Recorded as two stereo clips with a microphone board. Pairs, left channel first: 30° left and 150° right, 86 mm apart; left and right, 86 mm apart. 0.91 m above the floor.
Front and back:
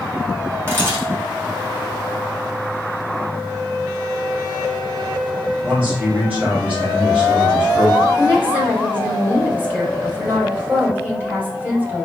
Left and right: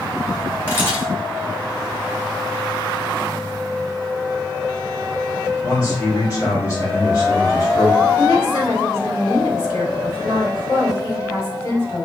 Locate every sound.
0.7 s a camera shutter: 150° left, 1.7 m
5.6 s a man speaking: 140° left, 1.5 m
8.1 s a woman speaking: 140° left, 1.8 m